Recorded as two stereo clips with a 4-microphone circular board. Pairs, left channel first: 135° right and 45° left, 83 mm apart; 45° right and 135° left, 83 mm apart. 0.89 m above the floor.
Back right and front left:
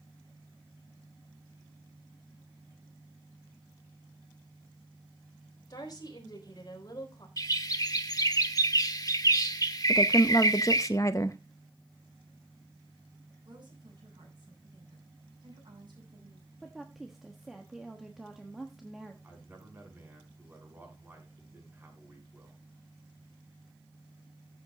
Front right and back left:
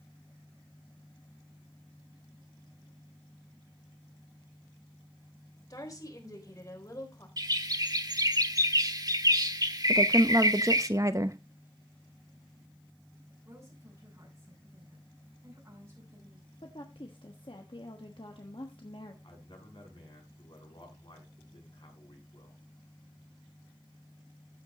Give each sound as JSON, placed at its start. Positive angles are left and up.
{"t": 5.7, "sound": "a woman speaking", "azimuth_deg": -90, "distance_m": 4.0}
{"t": 7.4, "sound": "a bird", "azimuth_deg": 180, "distance_m": 1.1}
{"t": 9.9, "sound": "a woman speaking", "azimuth_deg": 180, "distance_m": 0.6}
{"t": 13.4, "sound": "a woman speaking", "azimuth_deg": 80, "distance_m": 8.0}
{"t": 16.6, "sound": "a woman speaking", "azimuth_deg": -40, "distance_m": 1.2}
{"t": 19.2, "sound": "a man speaking", "azimuth_deg": -20, "distance_m": 6.5}